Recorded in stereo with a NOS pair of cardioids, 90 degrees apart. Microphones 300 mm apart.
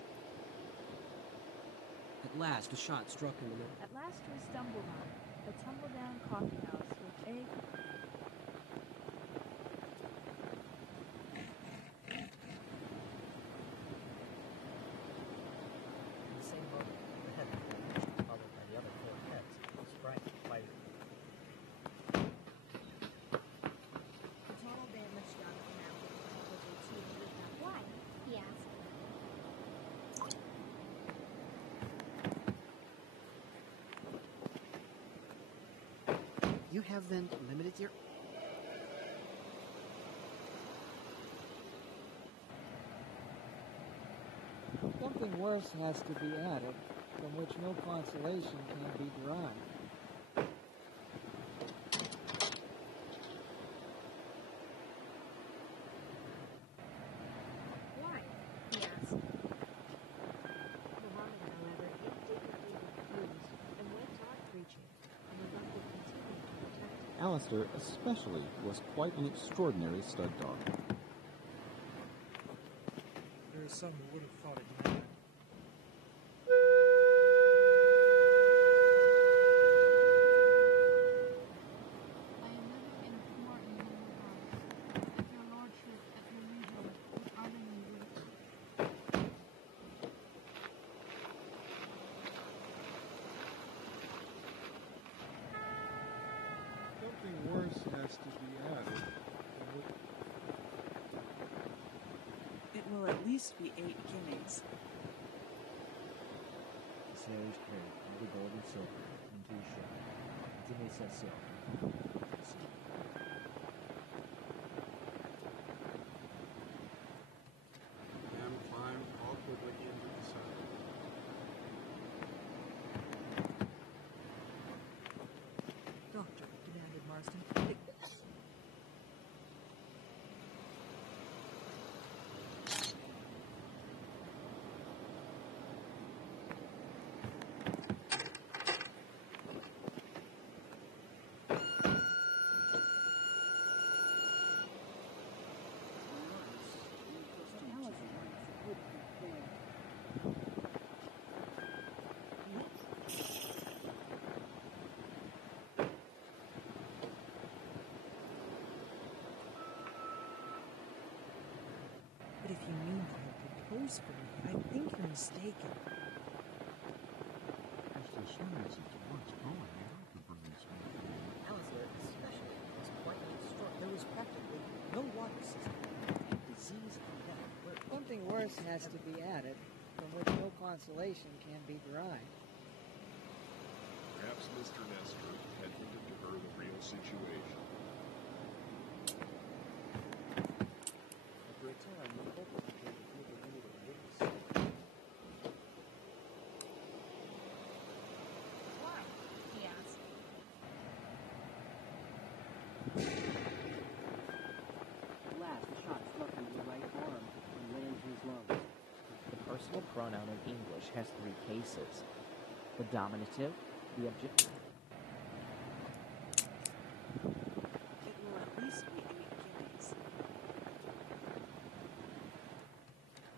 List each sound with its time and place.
2.2 s a man speaking: 60° right; by 3.7 s 30° right
3.8 s a woman speaking: 5° right
11.3 s sawing: 30° left
16.3 s a man speaking: 60° left
22.5 s running footsteps: 60° right
24.5 s a woman speaking: 35° left
27.6 s a woman speaking: 65° right
30.1 s dripping: 20° right
36.7 s a man speaking: 50° right
38.0 s a shout: 30° right
45.0 s a man speaking: 20° right
51.7 s a door slam: 15° left
58.0 s a woman speaking: 35° left
61.0 s a woman speaking: 55° right
67.2 s a man speaking: 15° right
73.5 s a man speaking: 35° right
76.5 s a flute: 40° right
82.4 s a woman speaking: 60° right
88.2 s a thud: 50° right
90.5 s footsteps: 65° right
95.5 s a trumpet: 40° right
97.0 s a man speaking: 35° right
98.8 s a whoosh: 50° left
102.7 s a woman speaking: 60° left
107.1 s a man speaking: 50° right
118.3 s a man speaking: 55° right
126.1 s a woman speaking: 50° right
127.9 s a sneeze: 10° right
132.7 s a camera shutter: straight ahead
137.8 s a door slam: 10° right
141.6 s a violin: 30° left
146.1 s a man speaking: 45° right
147.5 s a woman speaking: 5° right
152.4 s breaking glass: 50° right
158.2 s a sliding door: 65° right
162.4 s a woman speaking: 30° right
167.9 s a man speaking: 55° right
171.4 s a man speaking: 50° right
173.8 s a man speaking: 20° left
177.9 s a man speaking: 30° right
184.1 s a man speaking: 40° left
189.1 s a crack: 60° right
191.4 s a man speaking: 10° left
196.6 s chewing: 5° left
198.8 s a woman speaking: 60° right
203.0 s an explosion: 35° left
205.2 s a man speaking: 5° right
209.3 s a man speaking: straight ahead
214.4 s a crack: 60° left
218.1 s a woman speaking: 60° right